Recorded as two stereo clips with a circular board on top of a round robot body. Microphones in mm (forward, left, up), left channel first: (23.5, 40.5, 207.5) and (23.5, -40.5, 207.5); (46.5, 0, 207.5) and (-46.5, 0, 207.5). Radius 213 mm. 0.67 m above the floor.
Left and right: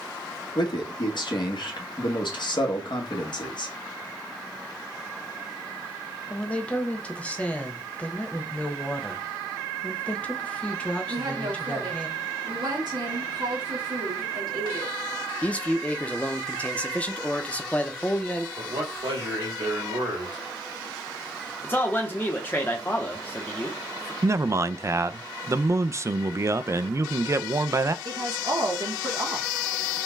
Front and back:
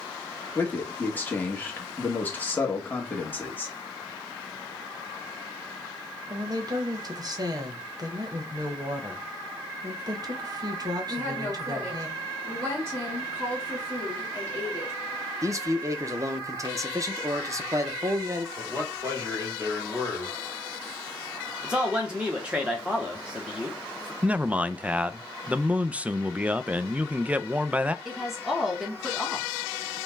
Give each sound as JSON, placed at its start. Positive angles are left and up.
{"t": 0.6, "sound": "a man speaking", "azimuth_deg": 70, "distance_m": 1.4}
{"t": 6.3, "sound": "a woman speaking", "azimuth_deg": 155, "distance_m": 1.2}
{"t": 11.1, "sound": "a woman speaking", "azimuth_deg": -125, "distance_m": 2.5}
{"t": 15.4, "sound": "a man speaking", "azimuth_deg": 150, "distance_m": 0.8}
{"t": 18.6, "sound": "a man speaking", "azimuth_deg": -125, "distance_m": 3.0}
{"t": 21.6, "sound": "a man speaking", "azimuth_deg": 115, "distance_m": 1.2}
{"t": 24.2, "sound": "a man speaking", "azimuth_deg": -110, "distance_m": 0.5}
{"t": 28.1, "sound": "a woman speaking", "azimuth_deg": -95, "distance_m": 1.3}